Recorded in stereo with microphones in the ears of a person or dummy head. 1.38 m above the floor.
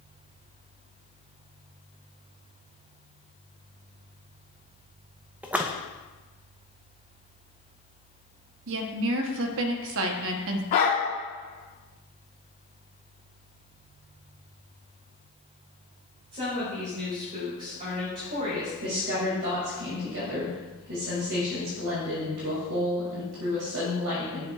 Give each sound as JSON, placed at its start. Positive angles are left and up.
{"t": 5.4, "sound": "a splash", "side_deg": -10, "distance_m": 0.6}
{"t": 8.7, "sound": "a woman speaking", "side_deg": -75, "distance_m": 0.9}
{"t": 10.7, "sound": "a dog barking", "side_deg": 30, "distance_m": 1.0}
{"t": 16.3, "sound": "a woman speaking", "side_deg": -40, "distance_m": 3.0}
{"t": 18.8, "sound": "a woman speaking", "side_deg": -70, "distance_m": 2.0}